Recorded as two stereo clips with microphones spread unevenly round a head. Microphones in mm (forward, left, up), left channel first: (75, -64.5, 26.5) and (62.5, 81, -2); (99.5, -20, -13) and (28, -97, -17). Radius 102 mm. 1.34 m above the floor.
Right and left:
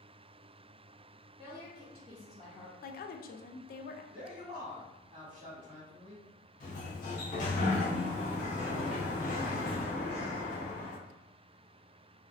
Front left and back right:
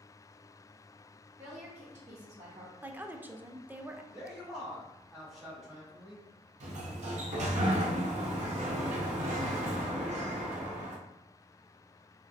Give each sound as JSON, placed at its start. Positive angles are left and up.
{"t": 1.4, "sound": "a woman speaking", "azimuth_deg": -175, "distance_m": 0.7}
{"t": 2.8, "sound": "a woman speaking", "azimuth_deg": -60, "distance_m": 0.6}
{"t": 4.1, "sound": "a man speaking", "azimuth_deg": 140, "distance_m": 1.6}
{"t": 6.6, "sound": "a sliding door", "azimuth_deg": -140, "distance_m": 0.5}